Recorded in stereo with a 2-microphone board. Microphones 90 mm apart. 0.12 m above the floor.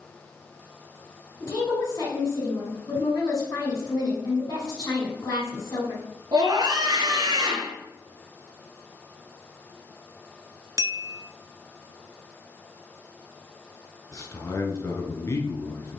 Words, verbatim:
The table was set in the city room with Marilla's finest linen and the best china, glass, and silver. This time, better than me,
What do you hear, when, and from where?
1.4 s a woman speaking: 45° left (ahead or behind), 4.5 m
6.3 s a scream: 50° right (ahead or behind), 1.9 m
10.8 s a bell: 35° right (ahead or behind), 0.7 m
14.1 s a man speaking: 35° left (ahead or behind), 1.7 m